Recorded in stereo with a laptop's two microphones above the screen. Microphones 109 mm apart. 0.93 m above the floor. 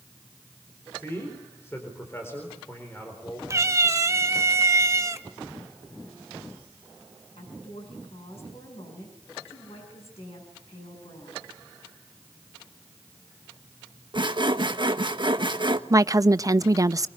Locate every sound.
1.0 s a man speaking: 25° left (ahead or behind), 4 m
3.5 s a cat meowing: 30° right (ahead or behind), 1.1 m
7.4 s a woman speaking: 75° left (ahead or behind), 8.5 m
14.1 s sawing: 50° right (ahead or behind), 1.2 m
15.9 s a woman speaking: 35° right (ahead or behind), 0.6 m